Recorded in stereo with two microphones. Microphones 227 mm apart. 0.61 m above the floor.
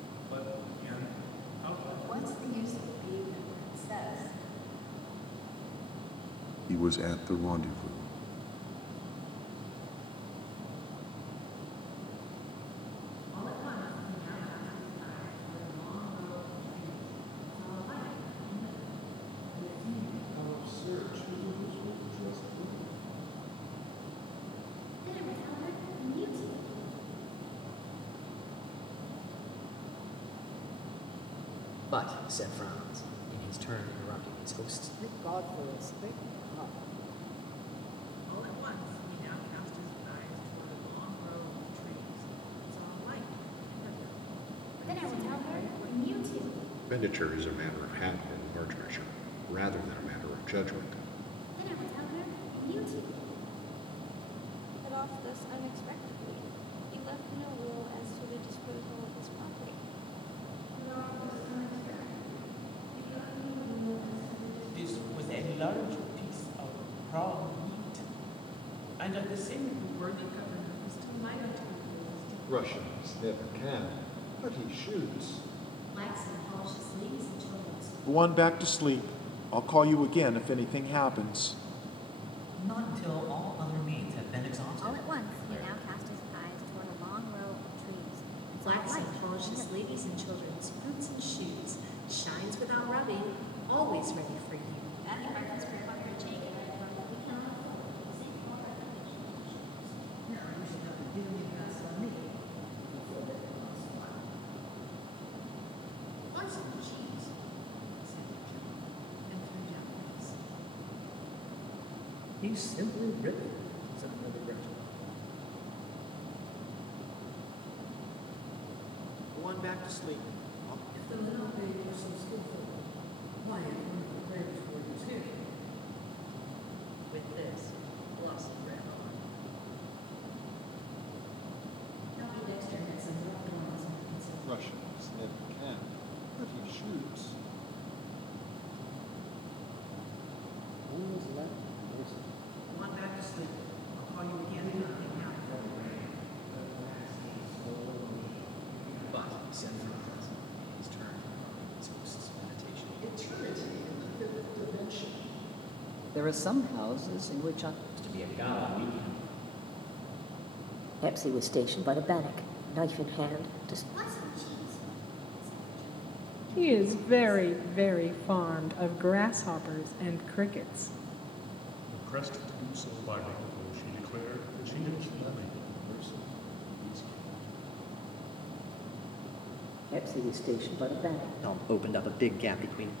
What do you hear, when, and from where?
0.3 s a man speaking: 70° right (ahead or behind), 4 m; by 1.8 s 60° right (ahead or behind), 4.5 m
1.9 s a woman speaking: 15° right (ahead or behind), 4.5 m
6.7 s a man speaking: 15° left (ahead or behind), 0.6 m
13.3 s a woman speaking: 5° left (ahead or behind), 4.5 m
20.3 s a man speaking: 85° right, 8.5 m
25.0 s a woman speaking: 60° right (ahead or behind), 9 m
31.9 s a man speaking: 20° left (ahead or behind), 1.3 m
35.0 s a man speaking: 15° right (ahead or behind), 1.5 m
38.3 s a woman speaking: 55° right (ahead or behind), 2.5 m
44.9 s a woman speaking: 5° right (ahead or behind), 3.5 m
46.9 s a man speaking: 60° right (ahead or behind), 1.3 m
51.6 s a woman speaking: 70° right (ahead or behind), 3.5 m
54.8 s a woman speaking: 25° right (ahead or behind), 1.3 m
60.8 s a woman speaking: 30° right (ahead or behind), 7.5 m
64.7 s a woman speaking: centre (ahead or behind), 4 m
69.8 s a woman speaking: 70° right (ahead or behind), 5 m
72.5 s a man speaking: 5° right (ahead or behind), 2 m
75.9 s a woman speaking: centre (ahead or behind), 7.5 m
78.1 s a man speaking: 20° left (ahead or behind), 0.5 m
82.6 s a man speaking: centre (ahead or behind), 4 m
84.8 s a woman speaking: 15° right (ahead or behind), 0.9 m
88.7 s a woman speaking: 65° right (ahead or behind), 2.5 m
95.0 s a woman speaking: 30° right (ahead or behind), 4.5 m
97.1 s a woman speaking: 65° right (ahead or behind), 3.5 m
100.3 s a man speaking: 50° right (ahead or behind), 5.5 m
106.3 s a woman speaking: 65° right (ahead or behind), 4 m
112.4 s a man speaking: 45° right (ahead or behind), 2.5 m
119.3 s a man speaking: 20° left (ahead or behind), 1.1 m
120.9 s a man speaking: 70° right (ahead or behind), 3 m
127.1 s a woman speaking: 70° right (ahead or behind), 2.5 m
132.2 s a woman speaking: 65° right (ahead or behind), 9.5 m
134.4 s a man speaking: 30° right (ahead or behind), 1.2 m
140.9 s a man speaking: 45° right (ahead or behind), 1.3 m
142.7 s a man speaking: 80° right, 8 m
144.5 s a man speaking: 45° right (ahead or behind), 5.5 m
149.1 s a man speaking: 55° right (ahead or behind), 2.5 m
153.0 s a woman speaking: 40° right (ahead or behind), 7.5 m
156.2 s a man speaking: 10° right (ahead or behind), 0.9 m
157.8 s a man speaking: 35° right (ahead or behind), 2.5 m
161.0 s a woman speaking: 15° right (ahead or behind), 0.9 m
163.9 s a woman speaking: 70° right (ahead or behind), 5 m
166.6 s a woman speaking: 5° left (ahead or behind), 0.6 m
171.9 s a man speaking: 15° left (ahead or behind), 2.5 m
174.6 s a man speaking: 75° right (ahead or behind), 3.5 m
179.9 s a woman speaking: 15° right (ahead or behind), 1.3 m
181.4 s a man speaking: 35° left (ahead or behind), 0.7 m